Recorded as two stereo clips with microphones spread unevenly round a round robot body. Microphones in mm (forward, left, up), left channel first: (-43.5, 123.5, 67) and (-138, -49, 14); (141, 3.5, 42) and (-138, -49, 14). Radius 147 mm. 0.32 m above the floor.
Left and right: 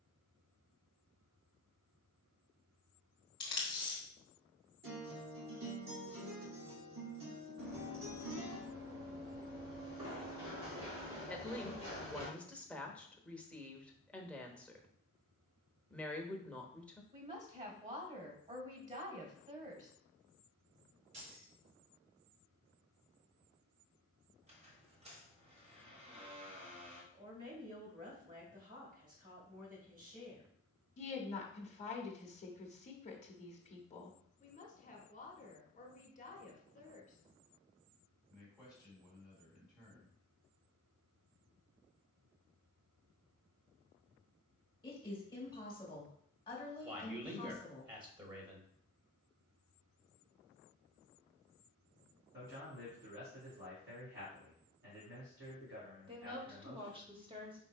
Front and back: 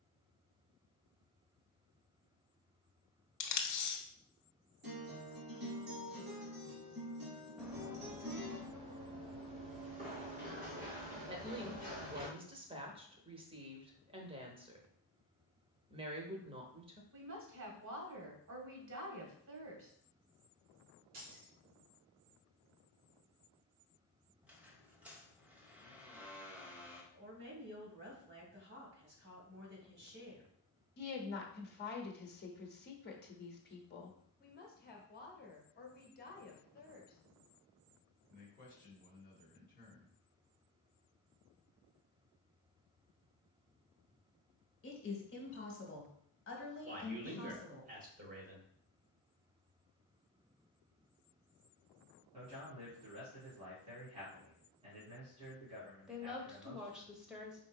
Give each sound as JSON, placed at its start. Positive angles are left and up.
{"t": 3.4, "sound": "tape being pulled", "azimuth_deg": -15, "distance_m": 0.9}
{"t": 4.8, "sound": "a guitar", "azimuth_deg": -115, "distance_m": 2.5}
{"t": 7.6, "sound": "running footsteps", "azimuth_deg": -80, "distance_m": 1.3}
{"t": 11.3, "sound": "a woman speaking", "azimuth_deg": 170, "distance_m": 0.9}
{"t": 17.1, "sound": "a woman speaking", "azimuth_deg": -145, "distance_m": 1.7}
{"t": 21.1, "sound": "keys jangling", "azimuth_deg": -125, "distance_m": 2.0}
{"t": 24.4, "sound": "a squeak", "azimuth_deg": -90, "distance_m": 0.9}
{"t": 27.1, "sound": "a woman speaking", "azimuth_deg": -130, "distance_m": 2.5}
{"t": 31.0, "sound": "a woman speaking", "azimuth_deg": 20, "distance_m": 1.0}
{"t": 34.4, "sound": "a woman speaking", "azimuth_deg": 30, "distance_m": 1.1}
{"t": 38.3, "sound": "a man speaking", "azimuth_deg": -45, "distance_m": 2.0}
{"t": 44.8, "sound": "a woman speaking", "azimuth_deg": -20, "distance_m": 1.7}
{"t": 46.8, "sound": "a man speaking", "azimuth_deg": -140, "distance_m": 1.7}
{"t": 52.3, "sound": "a man speaking", "azimuth_deg": -100, "distance_m": 2.5}
{"t": 56.1, "sound": "a woman speaking", "azimuth_deg": -90, "distance_m": 1.1}